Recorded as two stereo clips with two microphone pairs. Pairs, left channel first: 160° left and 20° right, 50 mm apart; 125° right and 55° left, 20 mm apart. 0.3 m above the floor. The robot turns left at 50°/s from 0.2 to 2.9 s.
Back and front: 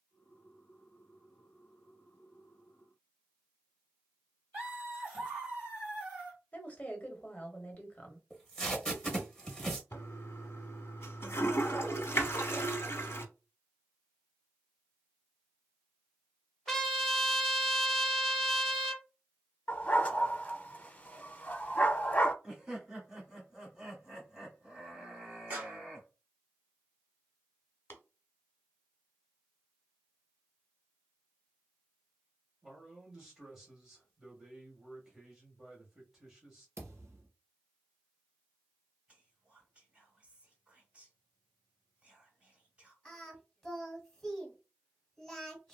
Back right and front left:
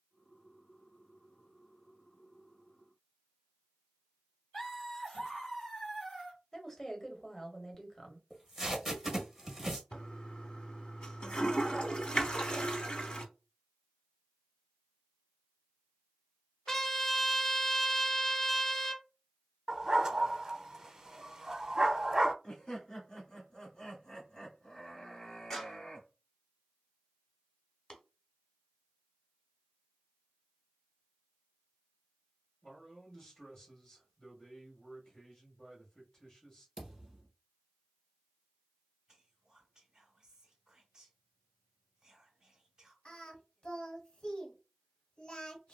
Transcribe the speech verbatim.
They will stay a good while when they do come. Our own distresses, though they were occasioned by the fictitious... Do you want to know a secret? There are many topics. Apple seed, like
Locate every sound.
4.5 s laughter: 65° right, 2 m
6.5 s a woman speaking: straight behind, 0.9 m
8.3 s tape being pulled: 95° left, 1.1 m
9.9 s a toilet flushing: 165° right, 0.7 m
16.7 s a trumpet: 115° right, 0.7 m
19.7 s a dog barking: 105° left, 0.5 m
22.4 s laughter: 90° right, 1.8 m
25.5 s a clap: 65° right, 1.8 m
27.9 s tapping: 165° right, 0.9 m
32.6 s a man speaking: 95° right, 1.4 m
36.8 s a thud: 15° right, 1.3 m
39.1 s whispering: 30° left, 1.3 m
43.0 s singing: 115° right, 1.1 m